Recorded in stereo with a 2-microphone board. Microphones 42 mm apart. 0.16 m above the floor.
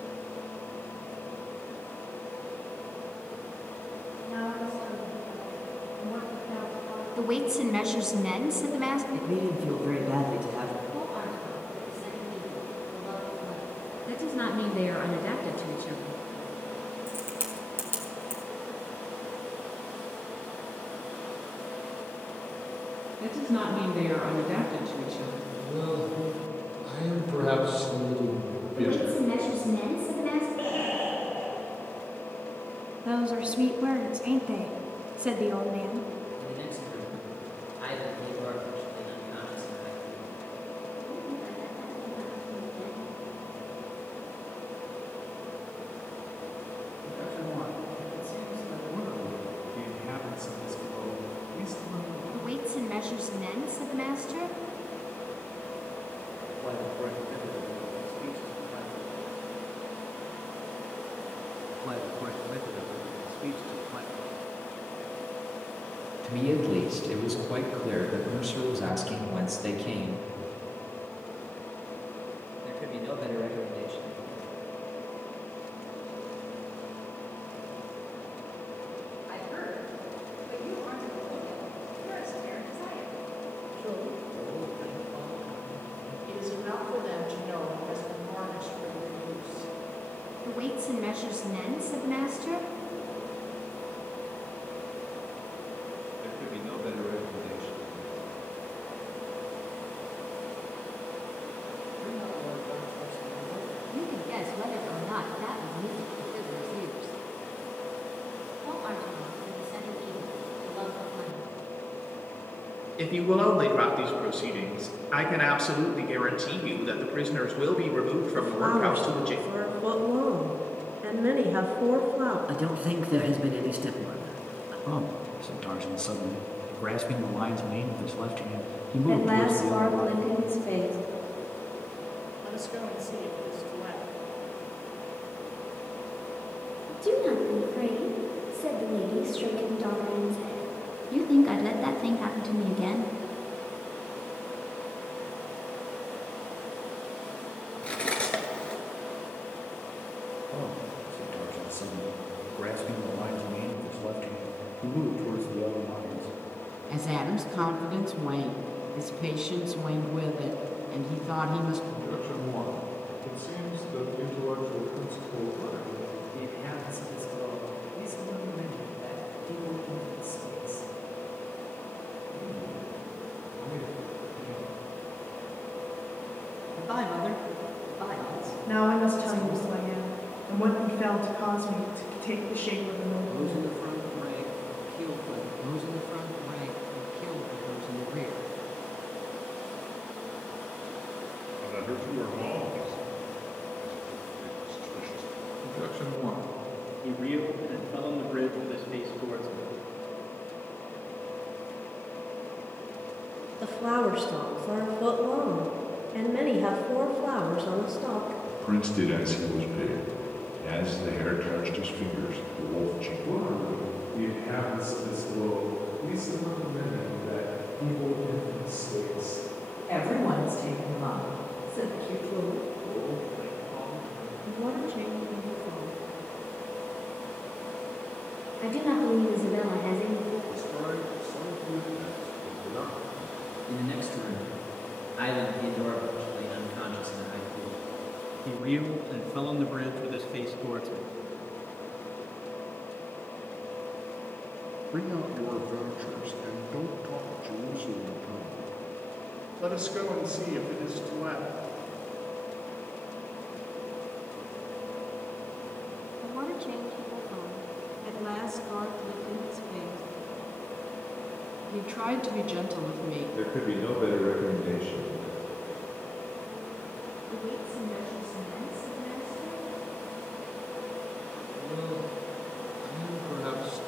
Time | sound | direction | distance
4.3 | a woman speaking | 55° left (ahead or behind) | 3 m
7.2 | a woman speaking | 15° right (ahead or behind) | 1.4 m
9.1 | a man speaking | 25° right (ahead or behind) | 1.5 m
10.9 | a woman speaking | 5° left (ahead or behind) | 4 m
14.1 | a woman speaking | 55° left (ahead or behind) | 2 m
17.1 | a crack | 60° right (ahead or behind) | 2 m
23.2 | a woman speaking | 15° right (ahead or behind) | 3 m
25.6 | a man speaking | centre (ahead or behind) | 6 m
28.8 | a woman speaking | 50° left (ahead or behind) | 2 m
30.6 | laughter | 55° left (ahead or behind) | 5 m
33.0 | a woman speaking | 30° right (ahead or behind) | 1.3 m
36.4 | a man speaking | 45° left (ahead or behind) | 5.5 m
41.1 | a woman speaking | 40° left (ahead or behind) | 6 m
47.0 | a man speaking | 55° left (ahead or behind) | 4.5 m
48.9 | a man speaking | 20° left (ahead or behind) | 1.8 m
52.3 | a woman speaking | 30° right (ahead or behind) | 1.2 m
56.5 | a man speaking | 50° left (ahead or behind) | 2.5 m
61.7 | a man speaking | 30° right (ahead or behind) | 1.3 m
66.2 | a man speaking | centre (ahead or behind) | 4 m
72.6 | a man speaking | 5° right (ahead or behind) | 5 m
79.3 | a woman speaking | 70° left (ahead or behind) | 4.5 m
83.8 | a man speaking | 50° right (ahead or behind) | 3.5 m
86.3 | a woman speaking | 20° right (ahead or behind) | 4.5 m
90.5 | a woman speaking | 30° right (ahead or behind) | 1.2 m
96.2 | a man speaking | 20° right (ahead or behind) | 1.9 m
102.0 | a man speaking | 75° left (ahead or behind) | 4 m
103.9 | a woman speaking | 30° right (ahead or behind) | 1.3 m
108.6 | a woman speaking | 30° right (ahead or behind) | 5.5 m
113.0 | a woman speaking | 20° left (ahead or behind) | 2 m
118.4 | a woman speaking | 55° right (ahead or behind) | 1.9 m
122.5 | a man speaking | 35° right (ahead or behind) | 1.6 m
124.9 | a man speaking | 25° left (ahead or behind) | 1.4 m
129.1 | a woman speaking | 60° left (ahead or behind) | 3.5 m
132.4 | a man speaking | 5° right (ahead or behind) | 4 m
136.9 | a woman speaking | 10° left (ahead or behind) | 5 m
141.1 | a woman speaking | 10° left (ahead or behind) | 1.4 m
147.8 | cutlery clinking | 30° left (ahead or behind) | 1.4 m
150.5 | a man speaking | 60° left (ahead or behind) | 2.5 m
156.9 | a woman speaking | 15° right (ahead or behind) | 1.7 m
161.9 | a man speaking | 50° left (ahead or behind) | 4.5 m
165.6 | a man speaking | 55° left (ahead or behind) | 4 m
172.3 | a man speaking | 50° left (ahead or behind) | 5.5 m
176.8 | a man speaking | 15° left (ahead or behind) | 2.5 m
178.7 | a woman speaking | 50° left (ahead or behind) | 3 m
183.3 | a man speaking | 45° right (ahead or behind) | 2.5 m
185.6 | a man speaking | 25° right (ahead or behind) | 1.2 m
191.6 | a man speaking | 25° right (ahead or behind) | 2.5 m
195.6 | a man speaking | 20° left (ahead or behind) | 2 m
197.0 | a man speaking | 30° left (ahead or behind) | 3.5 m
203.6 | a woman speaking | 10° right (ahead or behind) | 2.5 m
208.5 | a man speaking | 25° left (ahead or behind) | 3.5 m
213.2 | a man speaking | 80° left | 5.5 m
219.9 | a woman speaking | 55° left (ahead or behind) | 6 m
222.2 | a man speaking | 60° left (ahead or behind) | 2.5 m
224.5 | a woman speaking | 60° right (ahead or behind) | 2.5 m
228.6 | a woman speaking | 55° left (ahead or behind) | 3 m
230.5 | a man speaking | 20° left (ahead or behind) | 6 m
233.7 | a man speaking | 45° left (ahead or behind) | 3 m
238.4 | a man speaking | 5° left (ahead or behind) | 1.3 m
244.9 | a man speaking | 40° right (ahead or behind) | 1.8 m
249.6 | a man speaking | 30° right (ahead or behind) | 2.5 m
256.2 | a woman speaking | 25° right (ahead or behind) | 1.3 m
258.0 | a woman speaking | 10° left (ahead or behind) | 1.5 m
261.7 | a woman speaking | 30° right (ahead or behind) | 1.3 m
263.4 | a man speaking | 40° left (ahead or behind) | 1.7 m
267.3 | a woman speaking | 40° left (ahead or behind) | 2 m
271.6 | a man speaking | 20° right (ahead or behind) | 1.8 m